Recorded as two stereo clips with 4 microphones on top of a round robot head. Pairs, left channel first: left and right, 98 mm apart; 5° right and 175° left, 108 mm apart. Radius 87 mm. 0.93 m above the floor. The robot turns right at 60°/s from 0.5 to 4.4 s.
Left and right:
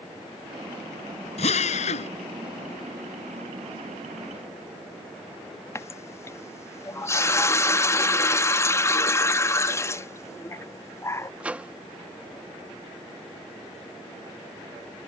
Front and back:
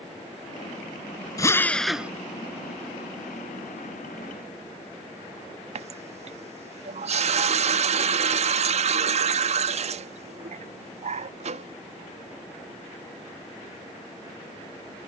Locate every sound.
1.4 s a drill: 55° left; by 2.1 s 95° left
5.8 s a running tap: 155° left
11.4 s a microwave: 165° right